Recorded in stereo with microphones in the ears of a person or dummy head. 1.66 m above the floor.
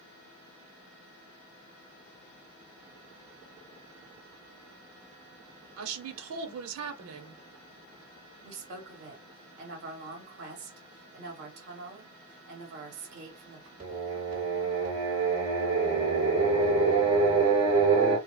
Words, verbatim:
I should be told what is happening. We spoke of it, and of our long quest, and of our tunnel, and of our escape from the...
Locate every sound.
5.8 s a woman speaking: 75° right (ahead or behind), 0.6 m
8.4 s a woman speaking: 65° right (ahead or behind), 1.6 m
13.8 s singing: 40° right (ahead or behind), 1.6 m